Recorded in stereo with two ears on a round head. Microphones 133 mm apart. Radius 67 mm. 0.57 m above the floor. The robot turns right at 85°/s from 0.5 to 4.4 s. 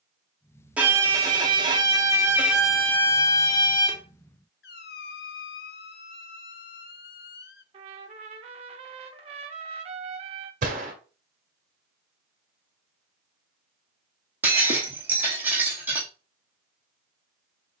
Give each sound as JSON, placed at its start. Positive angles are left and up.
{"t": 0.8, "sound": "a violin", "side_deg": -10, "distance_m": 0.9}
{"t": 4.6, "sound": "a squeak", "side_deg": 70, "distance_m": 0.5}
{"t": 7.7, "sound": "a trumpet", "side_deg": -40, "distance_m": 0.7}
{"t": 10.6, "sound": "a gunshot", "side_deg": -55, "distance_m": 1.4}
{"t": 14.4, "sound": "breaking glass", "side_deg": -10, "distance_m": 2.0}